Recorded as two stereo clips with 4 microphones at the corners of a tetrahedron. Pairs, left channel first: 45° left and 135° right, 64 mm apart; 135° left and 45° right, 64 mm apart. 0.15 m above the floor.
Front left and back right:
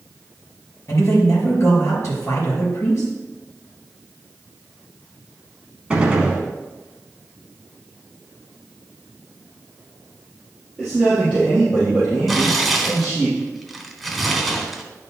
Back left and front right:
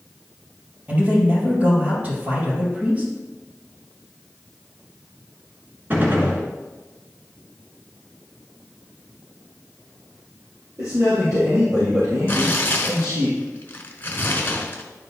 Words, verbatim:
And do they never go out to fight other priests? It's nothing to anybody but Andy and she.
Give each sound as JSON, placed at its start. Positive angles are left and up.
{"t": 0.9, "sound": "a man speaking", "azimuth_deg": 10, "distance_m": 3.5}
{"t": 5.9, "sound": "a gunshot", "azimuth_deg": -70, "distance_m": 1.5}
{"t": 10.8, "sound": "a man speaking", "azimuth_deg": -30, "distance_m": 3.0}
{"t": 12.3, "sound": "tearing paper", "azimuth_deg": 130, "distance_m": 1.0}